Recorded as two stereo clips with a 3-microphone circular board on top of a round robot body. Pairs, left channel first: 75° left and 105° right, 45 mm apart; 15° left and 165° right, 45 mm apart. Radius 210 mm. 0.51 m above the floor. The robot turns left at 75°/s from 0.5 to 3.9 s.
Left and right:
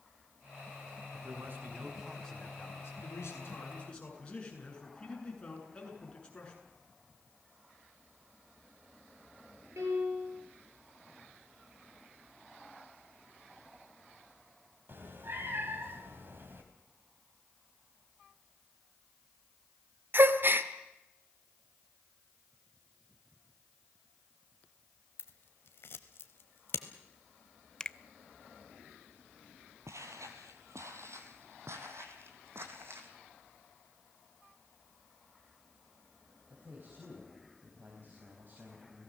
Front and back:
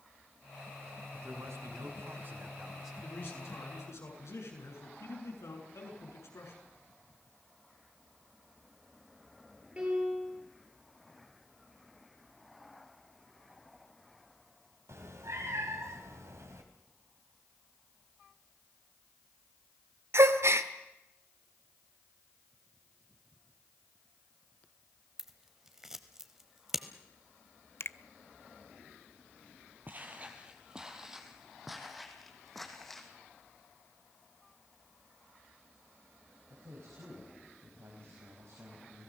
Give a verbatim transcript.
There must be no clocks in that palace. In recent times, this opposition has repeatedly found eloquent expression. It's true. The Chinese are saying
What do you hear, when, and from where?
1.1 s a man speaking: 125° right, 5 m; by 2.9 s 100° left, 5 m
3.0 s a man speaking: 70° left, 8 m; by 6.6 s 5° left, 8 m
9.8 s a piano: 100° right, 8.5 m
14.9 s a cat meowing: 145° right, 2.5 m
20.1 s a gasp: 145° right, 1.3 m
25.2 s scissors: 115° left, 1.0 m
27.8 s a finger snap: straight ahead, 0.8 m
29.9 s footsteps: 115° right, 1.1 m; by 33.1 s 70° right, 2.5 m
36.5 s a man speaking: 150° right, 5 m